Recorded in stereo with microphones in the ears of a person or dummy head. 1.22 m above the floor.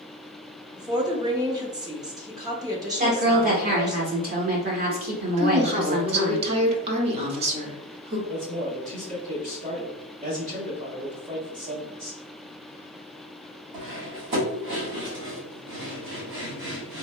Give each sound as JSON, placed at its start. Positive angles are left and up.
{"t": 0.8, "sound": "a woman speaking", "side_deg": -10, "distance_m": 0.6}
{"t": 3.0, "sound": "a woman speaking", "side_deg": -40, "distance_m": 0.9}
{"t": 5.4, "sound": "a woman speaking", "side_deg": -30, "distance_m": 0.7}
{"t": 8.3, "sound": "a man speaking", "side_deg": -35, "distance_m": 1.1}
{"t": 13.7, "sound": "cutlery clinking", "side_deg": -60, "distance_m": 1.1}